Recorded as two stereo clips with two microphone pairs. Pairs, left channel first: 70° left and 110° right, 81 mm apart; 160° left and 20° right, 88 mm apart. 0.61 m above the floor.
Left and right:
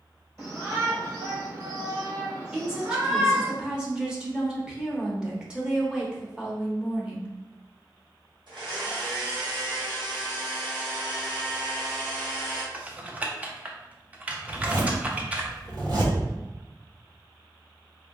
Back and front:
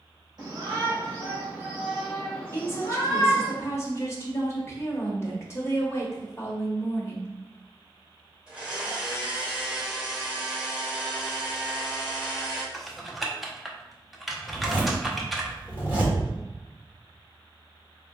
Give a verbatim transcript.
In such cases, the passengers do not appear on deck till they awake the following morning.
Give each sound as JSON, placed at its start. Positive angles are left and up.
{"t": 0.4, "sound": "a shout", "azimuth_deg": -60, "distance_m": 1.9}
{"t": 2.5, "sound": "a woman speaking", "azimuth_deg": -175, "distance_m": 0.9}
{"t": 8.5, "sound": "a blender", "azimuth_deg": -100, "distance_m": 1.4}
{"t": 12.7, "sound": "typing on a keyboard", "azimuth_deg": -110, "distance_m": 0.5}
{"t": 14.5, "sound": "a zipper", "azimuth_deg": -95, "distance_m": 1.3}